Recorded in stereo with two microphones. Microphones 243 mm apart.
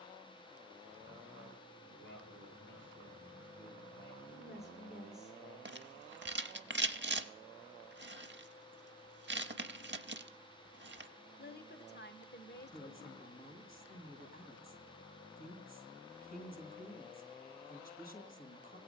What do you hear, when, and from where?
1.9 s a man speaking: 10° left (ahead or behind), 9.5 m
4.3 s a woman speaking: centre (ahead or behind), 8 m
5.7 s a rattle: 50° right (ahead or behind), 0.6 m
11.4 s a woman speaking: 45° left (ahead or behind), 1.0 m
12.7 s a woman speaking: 40° left (ahead or behind), 2.5 m